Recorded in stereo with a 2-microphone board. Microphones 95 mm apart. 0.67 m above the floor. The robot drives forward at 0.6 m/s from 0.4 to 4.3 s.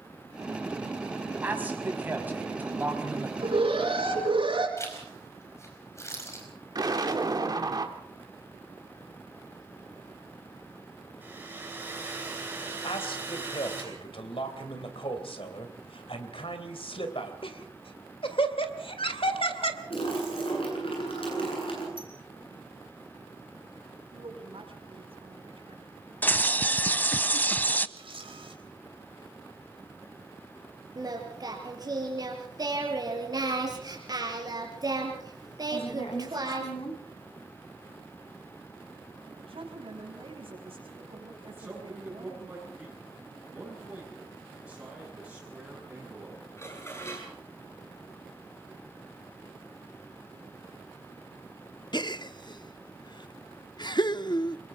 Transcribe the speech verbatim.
Ask the caretaker to lock him in the... Ask the caretaker to lock him in the coal cellar and kindly slip out. Look at the Gino, they're really nice. I love them. They could twice. So we would look like people. One plate inside the square envelope.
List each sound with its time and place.
1.4 s a man speaking: 20° right (ahead or behind), 5 m; by 3.3 s 25° right (ahead or behind), 4 m
3.4 s an alarm: 70° right (ahead or behind), 5.5 m; by 4.7 s 65° right (ahead or behind), 5.5 m
4.8 s a zipper: 30° left (ahead or behind), 5 m
6.8 s an explosion: 45° right (ahead or behind), 2 m
11.2 s a hair dryer: 20° right (ahead or behind), 9.5 m
12.8 s a man speaking: 75° left (ahead or behind), 3 m
17.4 s laughter: 70° left (ahead or behind), 2 m
19.9 s a splash: 75° left (ahead or behind), 9.5 m
22.0 s a squeak: 80° left, 3 m
24.1 s a woman speaking: 75° right (ahead or behind), 5 m
26.2 s a bird: 20° left (ahead or behind), 0.6 m
28.0 s a camera shutter: 75° right (ahead or behind), 3.5 m
30.9 s singing: 45° right (ahead or behind), 4.5 m
35.7 s a woman speaking: 80° left, 6 m
39.4 s a woman speaking: 80° right, 6 m
41.6 s a man speaking: 10° right (ahead or behind), 9.5 m
46.6 s dishes clattering: 30° left (ahead or behind), 8 m
51.9 s a gasp: 50° left (ahead or behind), 0.5 m